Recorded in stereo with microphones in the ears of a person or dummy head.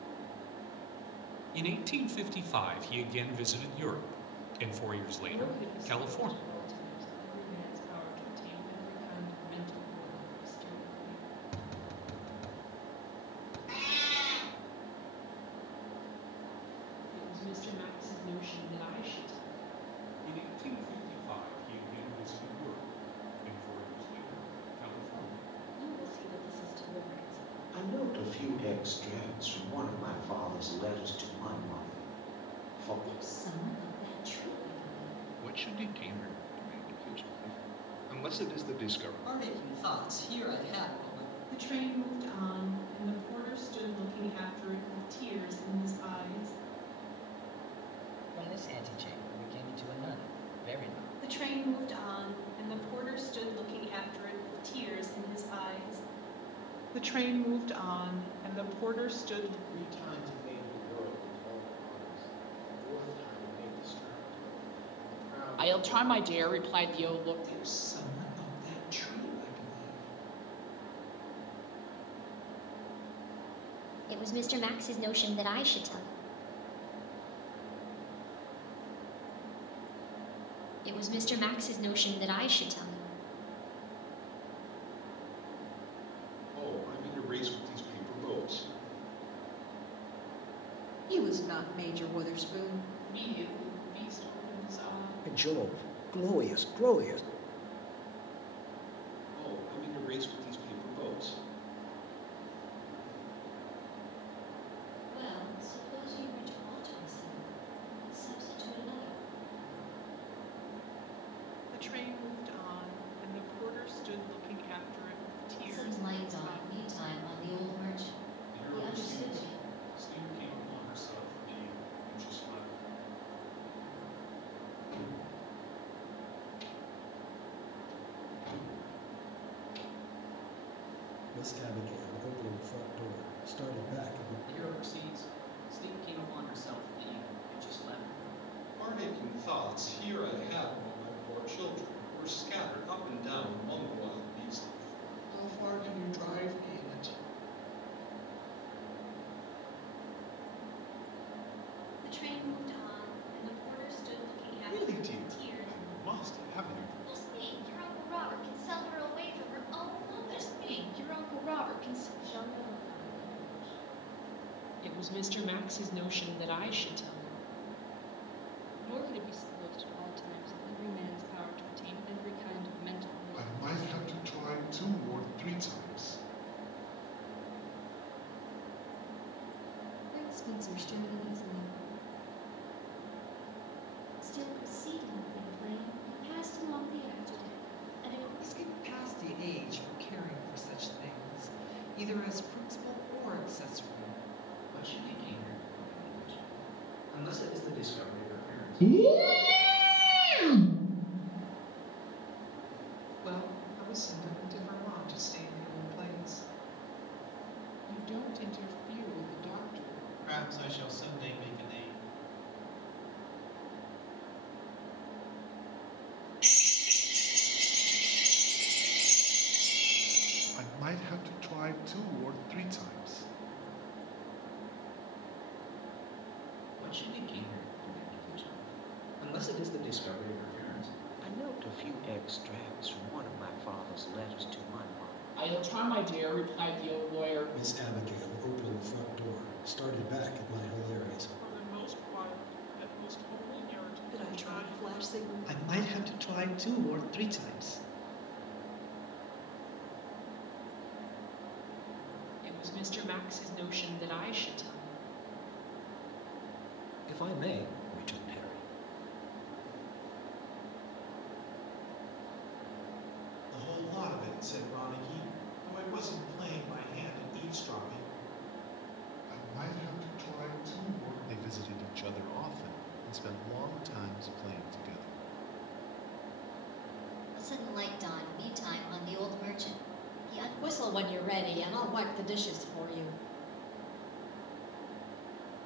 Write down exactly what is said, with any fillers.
In eighteen fifty-five, he again visited Europe, and four years later, California. Mister Max's notion that I should tell you. In eighteen fifty-five, he again visited Europe, and four years later, California. You will see that this is deliberate. I note a few extracts from one of my father's letters to my mother. For there's some of that truth. What should detain her to make a future life? Unless it is the discovery. Are making thoughts. Here I have it. The train moved on, and the porter stood looking after it with tears in his eyes. From this antechamber, we came into another, very long. The train moved on, and the porter stood looking after it with tears in his eyes. The train moved on, and the porter stood. Three times it made the world with all the The fourth time it made the stern. I'll try, my dear, replied the old look. There's some of that true, I believe. It was Mister Max's notion that I should tell you. It was Mister Max's notion that I should tell you. Oh, I'm in a race with these paper ropes. He was not Major Witherspoon. Immediately, the beast opened his eye. By Jove, glorious, glorious. Oh, I'm in a race with these paper boats. Well, suppose you were to alter the symbol and substitute another. The train moved on, and the porter stood looking after it with tears. Some lights on at meantime on the old merchant. The hero understood the king. Sleep came upon herself in the evening, and she slept. Miss Abigail, opening the front door, started back and the hero proceeds. Sleep came upon herself in the evening, and she slept. Far making thoughts, here I had all my poor children, who were scattered up and down among the wild beasts of the forest. How far can you drive me in it? The train moved on, and the porter stood looking after really, it with tears. I must have you. Just me, your Uncle Robert can sell her away from her own mother. Just me, your Uncle Robert can. You shall never comprehend our wish. It was Mister Max's notion that I should tell you. Nor could it be supposed at all times in every man's power to attain every kind of mental or... I might have to try two or three times. Frank Spencer strode uneasily. Still proceeding, Gwynplaine, you passed along the after deck, and it... He's getting past the age for caring for such things, either as principal or accessory. What should detain her to make a future life? Unless it is the discovery of her parents. Well, I was sentiment in Vermont to stay in the old place. You don't interfere with the doctor. Perhaps I shall someday make a name. I might have to try two or three times. What should detain her to make a future life? Unless it is the discovery of her parents. I note a few extracts from one of my father's letters to my mother. I'll try, my dear, replied the old lawyer. Miss Abigail, opening the front door, started back at my hilarious. For the most wild and most homely narrative. Did I try the flash signal? I might have to try two or three times. It was Mister Max's notion that I should tell you. If I may, returned Harry. The whole lot of it, said Ronicky, though I wasn't playing my hand at eavesdropping. I might have to try two or... They visited each other often and spent long times playing together. A sudden light dawned meantime on the old merchant. He un- Whistle when you're ready, and I'll wipe the dishes for you.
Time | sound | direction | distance
1.5 | a man speaking | 80° right | 0.8 m
5.3 | a woman speaking | 75° left (ahead or behind) | 1.0 m
11.5 | tapping | 50° right (ahead or behind) | 0.6 m
13.7 | a cat meowing | 35° left (ahead or behind) | 3 m
17.1 | a woman speaking | 45° left (ahead or behind) | 0.9 m
20.2 | a man speaking | 40° right (ahead or behind) | 0.9 m
25.8 | a woman speaking | 30° left (ahead or behind) | 3.5 m
27.7 | a woman speaking | 5° left (ahead or behind) | 4.5 m
33.0 | a woman speaking | 50° left (ahead or behind) | 1.2 m
35.4 | a man speaking | 5° left (ahead or behind) | 0.8 m
39.2 | a man speaking | 75° left (ahead or behind) | 2.5 m
41.5 | a woman speaking | 20° right (ahead or behind) | 2.0 m
48.4 | a man speaking | 15° right (ahead or behind) | 1.1 m
51.2 | a woman speaking | 5° left (ahead or behind) | 2.5 m
56.9 | a woman speaking | 10° right (ahead or behind) | 1.0 m
59.7 | a man speaking | centre (ahead or behind) | 4 m
65.6 | a woman speaking | 25° right (ahead or behind) | 0.6 m
67.4 | a woman speaking | 70° left (ahead or behind) | 4.5 m
74.1 | a woman speaking | 10° left (ahead or behind) | 0.7 m
80.8 | a woman speaking | 60° left (ahead or behind) | 1.1 m
86.5 | a man speaking | 10° right (ahead or behind) | 2 m
91.1 | a woman speaking | 15° right (ahead or behind) | 1.0 m
93.0 | a woman speaking | 70° left (ahead or behind) | 2 m
95.2 | a man speaking | 15° left (ahead or behind) | 0.5 m
99.4 | a man speaking | 35° right (ahead or behind) | 2.5 m
105.1 | a woman speaking | 30° left (ahead or behind) | 3 m
111.7 | a woman speaking | 35° right (ahead or behind) | 0.9 m
115.6 | a woman speaking | 15° left (ahead or behind) | 1.2 m
118.5 | a man speaking | 55° left (ahead or behind) | 3 m
124.9 | a cupboard door | 50° left (ahead or behind) | 2.5 m
131.3 | a man speaking | 55° right (ahead or behind) | 1.5 m
134.5 | a man speaking | 20° right (ahead or behind) | 1.4 m
138.8 | a man speaking | 50° left (ahead or behind) | 3 m
145.3 | a woman speaking | 60° left (ahead or behind) | 2.5 m
152.0 | a woman speaking | 40° left (ahead or behind) | 4.5 m
154.7 | a man speaking | 30° left (ahead or behind) | 1.3 m
157.1 | a woman speaking | 5° left (ahead or behind) | 5 m
160.3 | a woman speaking | 30° left (ahead or behind) | 3.5 m
162.2 | a woman speaking | 15° left (ahead or behind) | 2.0 m
164.8 | a woman speaking | 30° left (ahead or behind) | 0.9 m
168.8 | a woman speaking | 20° right (ahead or behind) | 1.0 m
173.3 | a man speaking | 50° left (ahead or behind) | 2.5 m
180.1 | a woman speaking | 85° left | 2.5 m
184.2 | a woman speaking | 50° right (ahead or behind) | 1.8 m
188.4 | a woman speaking | 80° left | 2.5 m
194.7 | a man speaking | 75° left (ahead or behind) | 5 m
198.8 | a scream | 40° left (ahead or behind) | 2 m
203.2 | a woman speaking | 15° left (ahead or behind) | 3.5 m
207.9 | a woman speaking | 30° left (ahead or behind) | 1.7 m
210.3 | a man speaking | 65° left (ahead or behind) | 3 m
216.4 | a drill | centre (ahead or behind) | 1.3 m
220.6 | a man speaking | 40° right (ahead or behind) | 0.6 m
226.8 | a man speaking | 25° left (ahead or behind) | 1.2 m
231.2 | a woman speaking | centre (ahead or behind) | 0.7 m
235.4 | a woman speaking | 40° right (ahead or behind) | 2.5 m
237.5 | a man speaking | 80° left | 1.7 m
241.4 | a woman speaking | 65° left (ahead or behind) | 1.5 m
244.1 | a woman speaking | centre (ahead or behind) | 1.1 m
245.5 | a man speaking | 55° left (ahead or behind) | 1.2 m
252.4 | a woman speaking | 10° right (ahead or behind) | 1.2 m
257.1 | a man speaking | 45° left (ahead or behind) | 0.6 m
263.5 | a man speaking | 75° left (ahead or behind) | 2.5 m
269.3 | a man speaking | 10° left (ahead or behind) | 4.5 m
271.3 | a man speaking | 50° right (ahead or behind) | 0.7 m
277.3 | a woman speaking | 20° right (ahead or behind) | 1.3 m
280.6 | a woman speaking | 25° left (ahead or behind) | 1.0 m